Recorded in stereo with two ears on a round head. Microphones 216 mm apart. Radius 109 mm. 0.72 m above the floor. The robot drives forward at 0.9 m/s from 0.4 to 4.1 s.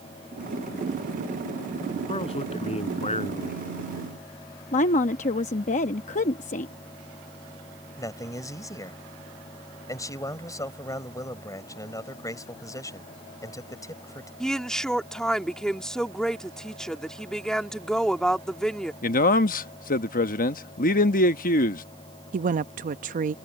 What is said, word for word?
Carlos looked at me inquiringly. My monitor was in bed and couldn't sing. Nothing is easier. And she wound herself around the willow branch in another graceful position, and took the tip of her... He in short time became so great a teacher that he began to go about the vineyard. In arms, said the president. Lead in the accused. He went up to a tree,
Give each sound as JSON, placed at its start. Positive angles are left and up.
{"t": 2.1, "sound": "a man speaking", "side_deg": 25}
{"t": 4.7, "sound": "a woman speaking", "side_deg": 30}
{"t": 8.0, "sound": "a man speaking", "side_deg": 15}
{"t": 14.4, "sound": "a woman speaking", "side_deg": 0}
{"t": 19.0, "sound": "a man speaking", "side_deg": 35}
{"t": 22.3, "sound": "a woman speaking", "side_deg": -35}